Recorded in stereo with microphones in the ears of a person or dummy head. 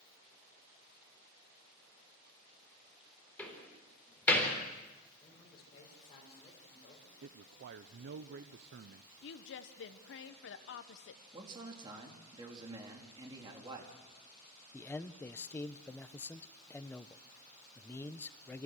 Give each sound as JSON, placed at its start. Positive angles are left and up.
{"t": 3.4, "sound": "a door slam", "side_deg": 10, "distance_m": 4.0}
{"t": 5.2, "sound": "a man speaking", "side_deg": 30, "distance_m": 7.5}
{"t": 7.2, "sound": "a man speaking", "side_deg": -60, "distance_m": 0.7}
{"t": 9.2, "sound": "a woman speaking", "side_deg": 70, "distance_m": 1.0}
{"t": 11.3, "sound": "a man speaking", "side_deg": -25, "distance_m": 3.0}
{"t": 14.7, "sound": "a man speaking", "side_deg": 15, "distance_m": 0.7}